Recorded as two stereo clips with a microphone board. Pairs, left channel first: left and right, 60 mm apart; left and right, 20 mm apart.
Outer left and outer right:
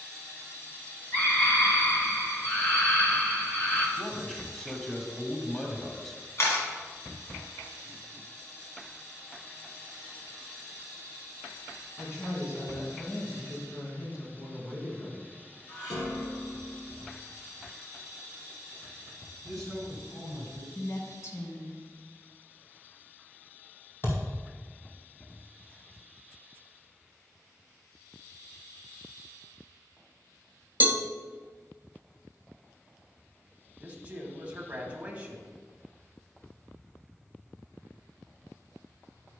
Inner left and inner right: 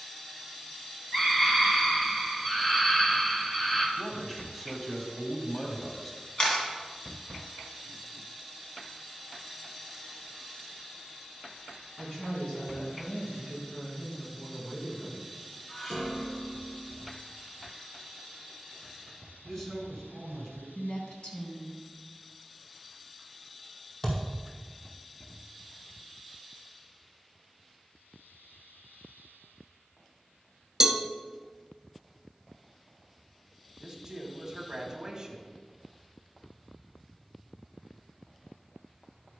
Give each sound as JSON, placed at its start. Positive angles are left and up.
{"t": 1.1, "sound": "a scream", "side_deg": 30, "distance_m": 2.5}
{"t": 4.0, "sound": "a man speaking", "side_deg": 5, "distance_m": 1.2}
{"t": 6.4, "sound": "a camera shutter", "side_deg": 50, "distance_m": 2.5}
{"t": 12.0, "sound": "a woman speaking", "side_deg": 50, "distance_m": 3.5}
{"t": 15.7, "sound": "dishes clattering", "side_deg": 70, "distance_m": 3.0}
{"t": 19.4, "sound": "a man speaking", "side_deg": 30, "distance_m": 2.5}
{"t": 20.8, "sound": "a woman speaking", "side_deg": 55, "distance_m": 2.0}
{"t": 24.0, "sound": "a thud", "side_deg": 40, "distance_m": 2.0}
{"t": 30.8, "sound": "a cowbell", "side_deg": -30, "distance_m": 0.6}
{"t": 33.8, "sound": "a man speaking", "side_deg": -20, "distance_m": 1.5}